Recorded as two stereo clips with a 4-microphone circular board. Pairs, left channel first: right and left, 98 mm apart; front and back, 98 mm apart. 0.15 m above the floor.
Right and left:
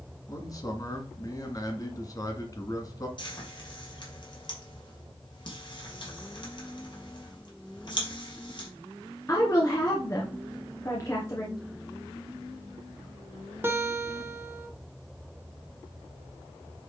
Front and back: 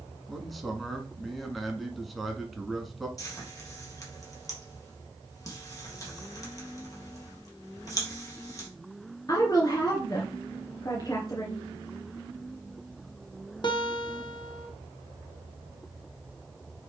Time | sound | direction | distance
0.3 | a man speaking | 90° right | 1.8 m
3.2 | frying | 55° right | 3 m
9.3 | a woman speaking | 40° right | 1.7 m
13.6 | a guitar | 30° left | 1.1 m